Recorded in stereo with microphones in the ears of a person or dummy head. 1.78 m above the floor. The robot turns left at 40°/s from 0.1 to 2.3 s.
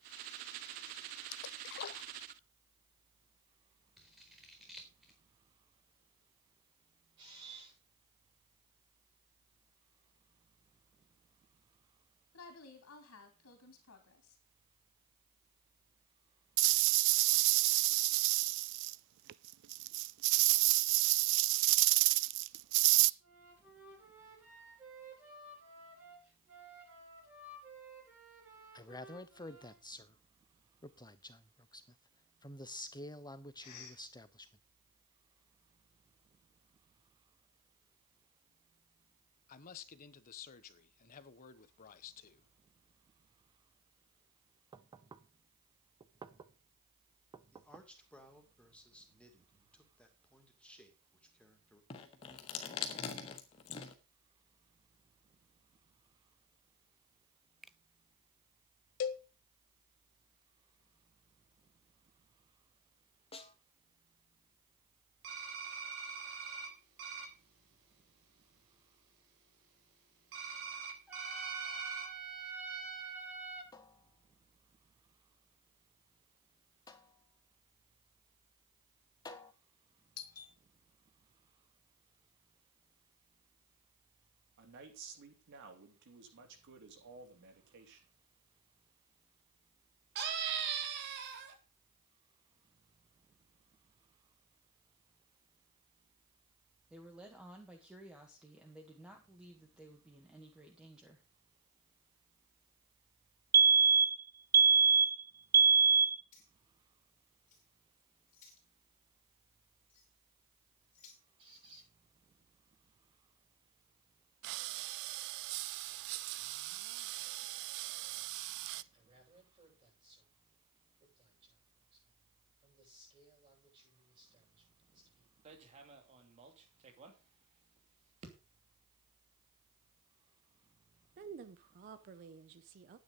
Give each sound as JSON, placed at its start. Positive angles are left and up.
{"t": 1.3, "sound": "a splash", "side_deg": 75, "distance_m": 0.9}
{"t": 4.0, "sound": "scissors", "side_deg": 0, "distance_m": 4.5}
{"t": 7.2, "sound": "a camera shutter", "side_deg": -25, "distance_m": 8.0}
{"t": 12.3, "sound": "a woman speaking", "side_deg": 80, "distance_m": 3.0}
{"t": 16.6, "sound": "a rattle", "side_deg": -65, "distance_m": 0.5}
{"t": 23.2, "sound": "a flute", "side_deg": -10, "distance_m": 8.0}
{"t": 28.8, "sound": "a man speaking", "side_deg": 20, "distance_m": 1.0}
{"t": 33.6, "sound": "a cough", "side_deg": 45, "distance_m": 2.0}
{"t": 39.5, "sound": "a man speaking", "side_deg": 45, "distance_m": 1.2}
{"t": 44.7, "sound": "knocking", "side_deg": -20, "distance_m": 0.7}
{"t": 47.5, "sound": "a man speaking", "side_deg": 5, "distance_m": 2.5}
{"t": 51.9, "sound": "dripping", "side_deg": 25, "distance_m": 1.2}
{"t": 57.6, "sound": "a finger snap", "side_deg": -5, "distance_m": 0.6}
{"t": 59.0, "sound": "a cowbell", "side_deg": 45, "distance_m": 0.8}
{"t": 63.3, "sound": "a snare drum", "side_deg": 30, "distance_m": 1.3}
{"t": 65.2, "sound": "typing on a keyboard", "side_deg": -70, "distance_m": 4.0}
{"t": 71.1, "sound": "a trumpet", "side_deg": -5, "distance_m": 6.5}
{"t": 73.7, "sound": "a cupboard door", "side_deg": 20, "distance_m": 1.2}
{"t": 80.2, "sound": "a doorbell", "side_deg": 85, "distance_m": 1.4}
{"t": 84.6, "sound": "a man speaking", "side_deg": -60, "distance_m": 3.5}
{"t": 90.2, "sound": "a scream", "side_deg": -65, "distance_m": 4.5}
{"t": 96.9, "sound": "a woman speaking", "side_deg": -5, "distance_m": 1.9}
{"t": 103.5, "sound": "a fire alarm", "side_deg": -10, "distance_m": 0.7}
{"t": 106.3, "sound": "keys jangling", "side_deg": 40, "distance_m": 4.0}
{"t": 111.4, "sound": "a squeak", "side_deg": -30, "distance_m": 9.5}
{"t": 114.4, "sound": "breathing", "side_deg": -65, "distance_m": 0.7}
{"t": 118.9, "sound": "a man speaking", "side_deg": -30, "distance_m": 9.5}
{"t": 125.5, "sound": "hammering", "side_deg": -40, "distance_m": 3.0}
{"t": 131.2, "sound": "a woman speaking", "side_deg": -45, "distance_m": 0.9}